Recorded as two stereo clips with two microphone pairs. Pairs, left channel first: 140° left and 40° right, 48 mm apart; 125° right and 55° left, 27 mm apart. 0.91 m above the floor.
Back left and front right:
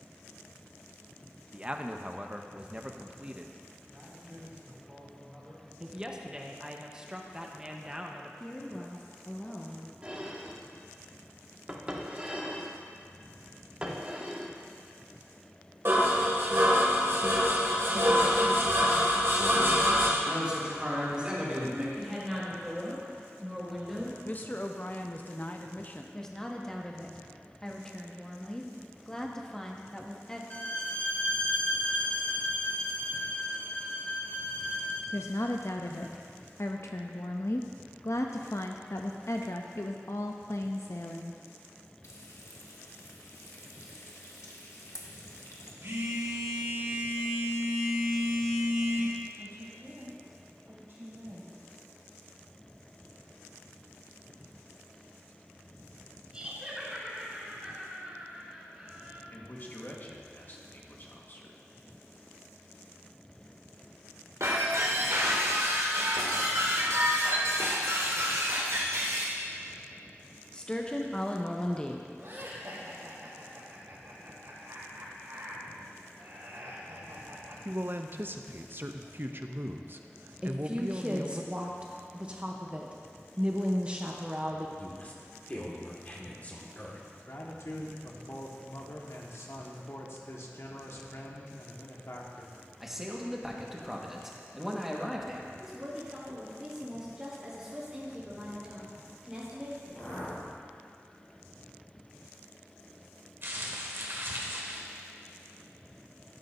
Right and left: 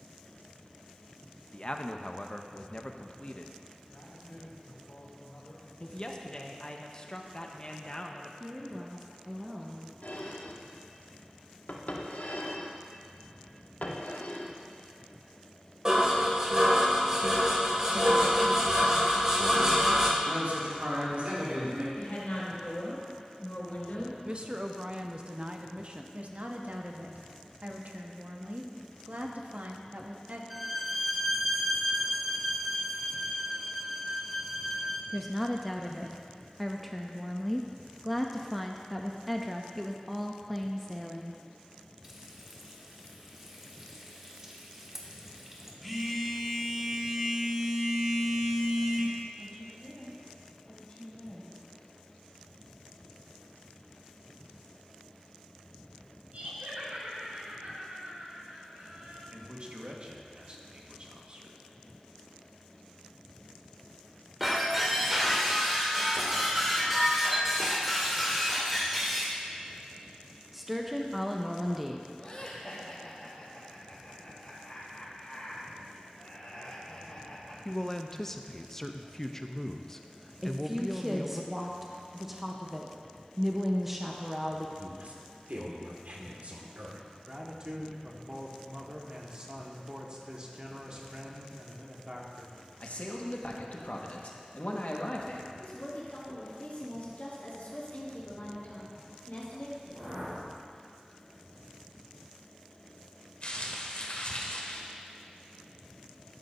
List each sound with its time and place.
1.5 s a man speaking: 95° right, 0.7 m
3.8 s a man speaking: 115° right, 3 m
5.8 s a woman speaking: 100° right, 1.0 m
8.4 s a woman speaking: 110° left, 0.9 m
10.0 s dishes clattering: 105° right, 1.2 m
15.8 s dishes clattering: 5° right, 2.5 m
20.2 s a man speaking: 30° left, 3.5 m
21.9 s a woman speaking: 130° right, 4 m
24.2 s a woman speaking: 100° left, 0.9 m
26.1 s a woman speaking: 65° left, 1.2 m
30.5 s a violin: 140° left, 0.9 m
35.1 s a woman speaking: 150° left, 0.6 m
42.0 s frying: 135° left, 1.5 m
45.8 s a phone buzzing: 30° right, 1.8 m
49.4 s a woman speaking: 75° right, 4 m
56.3 s laughter: 35° left, 4.5 m
59.3 s a man speaking: 100° left, 1.5 m
64.4 s breaking glass: 25° right, 1.9 m
70.5 s a woman speaking: 135° left, 0.7 m
72.2 s laughter: 65° right, 4.5 m
77.7 s a man speaking: 55° right, 0.6 m
80.4 s a woman speaking: 20° right, 0.8 m
84.8 s a woman speaking: 85° left, 2.0 m
87.2 s a man speaking: 120° left, 1.7 m
92.8 s a man speaking: 120° right, 1.5 m
95.6 s a woman speaking: 115° right, 3.5 m
99.8 s a whoosh: 95° left, 4.5 m
103.4 s crumpling: 75° right, 1.5 m